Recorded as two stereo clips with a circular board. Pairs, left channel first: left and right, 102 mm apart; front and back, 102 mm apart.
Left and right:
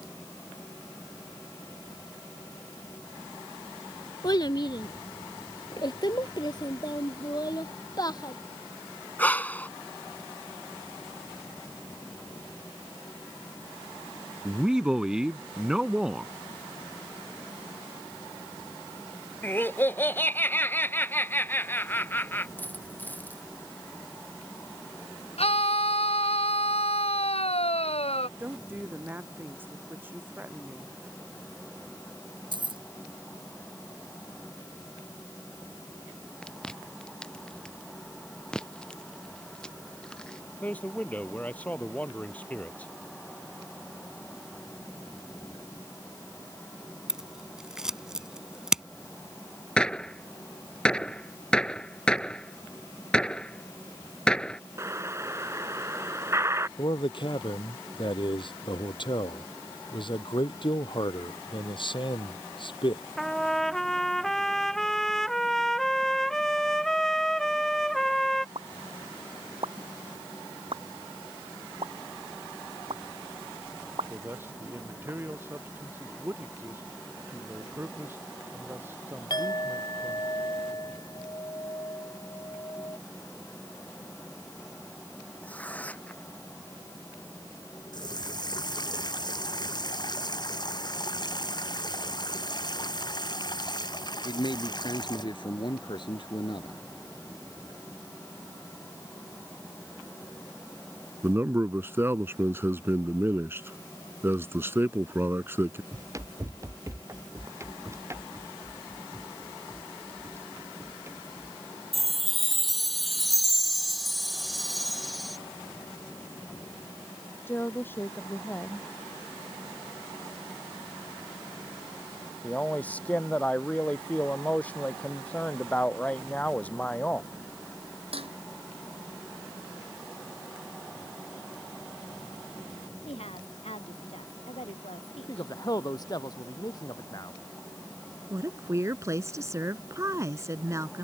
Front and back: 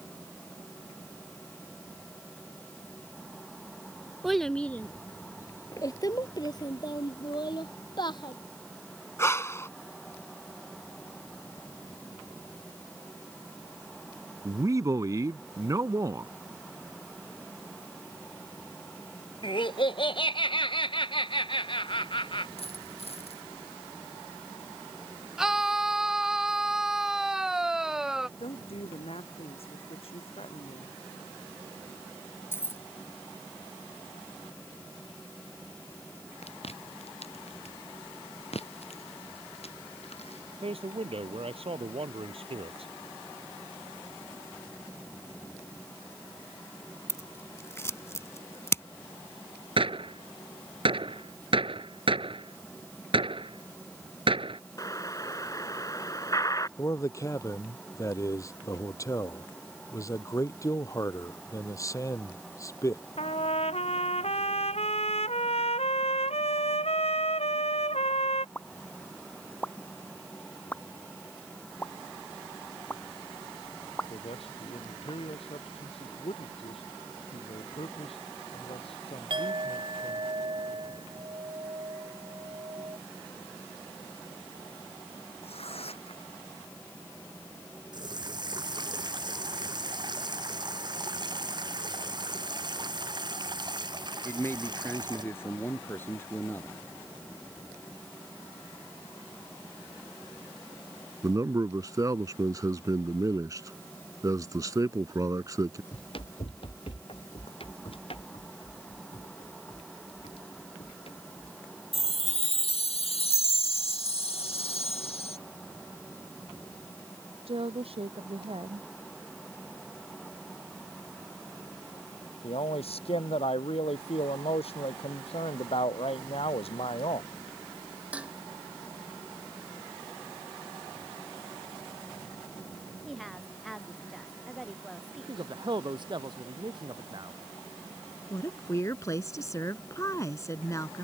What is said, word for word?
Hola, miren. Estamos presentando a los pájaros. We believe no more. Don't do the math things with which you threaten me. There's a window where I saw the wandering spirits. Or the cabin, that is, the hotel, was a great deal harder than the sand spit. So thus the imperial substances wouldn't exist to their purpose unless some movement from it may be transmitted from one person to another. The number of establishments has been diminished as the staple products that can still the shake of the head. The only skin that I really feel emotionally concerned about right now is my own. We have Abstract. I got it close. Think of the hell those devils will be making of it now. What a queer place to serve pie, said Malcolm.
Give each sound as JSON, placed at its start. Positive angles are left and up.
{"t": 4.2, "sound": "a child speaking", "azimuth_deg": 90}
{"t": 9.2, "sound": "breathing", "azimuth_deg": 30}
{"t": 14.4, "sound": "a man speaking", "azimuth_deg": -170}
{"t": 19.4, "sound": "laughter", "azimuth_deg": 20}
{"t": 22.6, "sound": "a dropped coin", "azimuth_deg": 15}
{"t": 25.4, "sound": "a scream", "azimuth_deg": 95}
{"t": 28.4, "sound": "a woman speaking", "azimuth_deg": -20}
{"t": 32.5, "sound": "keys jangling", "azimuth_deg": -65}
{"t": 36.4, "sound": "chewing", "azimuth_deg": 5}
{"t": 40.6, "sound": "a man speaking", "azimuth_deg": 165}
{"t": 47.1, "sound": "scissors", "azimuth_deg": -15}
{"t": 49.8, "sound": "a gunshot", "azimuth_deg": 170}
{"t": 54.8, "sound": "an explosion", "azimuth_deg": -40}
{"t": 56.8, "sound": "a man speaking", "azimuth_deg": 55}
{"t": 63.2, "sound": "a trumpet", "azimuth_deg": 5}
{"t": 68.5, "sound": "a pop", "azimuth_deg": -75}
{"t": 74.1, "sound": "a man speaking", "azimuth_deg": -25}
{"t": 79.3, "sound": "a clink", "azimuth_deg": 140}
{"t": 85.4, "sound": "tearing paper", "azimuth_deg": 15}
{"t": 87.9, "sound": "a running tap", "azimuth_deg": 135}
{"t": 94.2, "sound": "a man speaking", "azimuth_deg": 65}
{"t": 101.2, "sound": "a man speaking", "azimuth_deg": -145}
{"t": 105.9, "sound": "running footsteps", "azimuth_deg": -35}
{"t": 111.9, "sound": "a chime", "azimuth_deg": 0}
{"t": 117.5, "sound": "a woman speaking", "azimuth_deg": 160}
{"t": 122.4, "sound": "a man speaking", "azimuth_deg": 15}
{"t": 128.1, "sound": "dishes clattering", "azimuth_deg": -105}
{"t": 133.1, "sound": "a woman speaking", "azimuth_deg": 90}
{"t": 135.3, "sound": "a man speaking", "azimuth_deg": 140}
{"t": 138.3, "sound": "a woman speaking", "azimuth_deg": -45}